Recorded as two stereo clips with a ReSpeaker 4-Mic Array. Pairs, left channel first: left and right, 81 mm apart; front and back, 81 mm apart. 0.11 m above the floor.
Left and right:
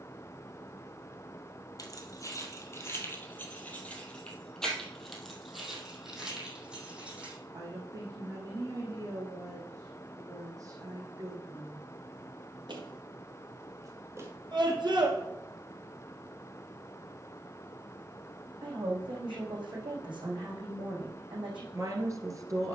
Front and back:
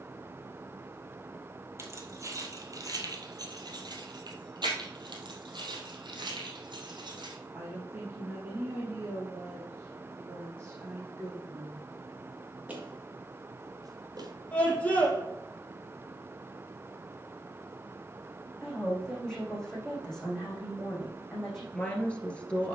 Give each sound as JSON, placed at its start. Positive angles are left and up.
{"t": 1.8, "sound": "keys jangling", "azimuth_deg": 130, "distance_m": 2.0}
{"t": 7.5, "sound": "a woman speaking", "azimuth_deg": -115, "distance_m": 2.5}
{"t": 12.7, "sound": "footsteps", "azimuth_deg": -105, "distance_m": 3.0}
{"t": 14.5, "sound": "a scream", "azimuth_deg": -70, "distance_m": 4.5}
{"t": 18.6, "sound": "a woman speaking", "azimuth_deg": -85, "distance_m": 5.0}
{"t": 21.7, "sound": "a woman speaking", "azimuth_deg": -70, "distance_m": 2.0}